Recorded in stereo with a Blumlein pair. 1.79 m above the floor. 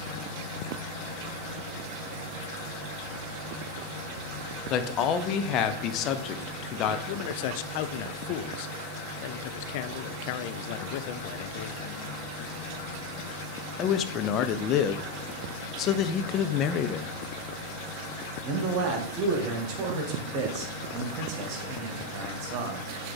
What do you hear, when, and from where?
4.7 s a man speaking: 35° left, 0.8 m
7.1 s a man speaking: 45° left, 0.5 m
13.8 s a man speaking: 30° left, 0.6 m
18.4 s a man speaking: 40° right, 1.8 m